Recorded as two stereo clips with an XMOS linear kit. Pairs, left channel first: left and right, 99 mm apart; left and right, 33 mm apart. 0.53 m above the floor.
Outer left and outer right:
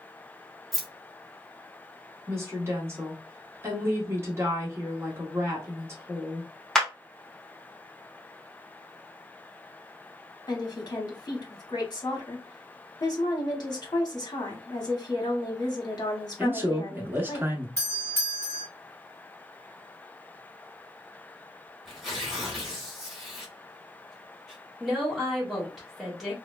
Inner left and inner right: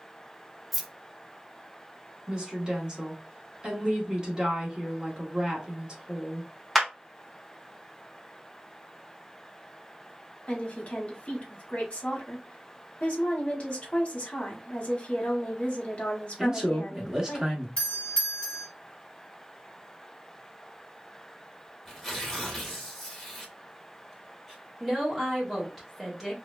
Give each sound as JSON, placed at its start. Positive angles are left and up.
{"t": 0.7, "sound": "keys jangling", "side_deg": 0, "distance_m": 0.5}
{"t": 2.3, "sound": "a woman speaking", "side_deg": -25, "distance_m": 1.1}
{"t": 6.8, "sound": "a clap", "side_deg": 0, "distance_m": 0.9}
{"t": 10.5, "sound": "a woman speaking", "side_deg": 45, "distance_m": 1.0}
{"t": 16.4, "sound": "a man speaking", "side_deg": -20, "distance_m": 0.8}
{"t": 17.8, "sound": "a doorbell", "side_deg": 25, "distance_m": 1.4}
{"t": 21.9, "sound": "tearing paper", "side_deg": 0, "distance_m": 1.2}
{"t": 24.8, "sound": "a woman speaking", "side_deg": 0, "distance_m": 1.3}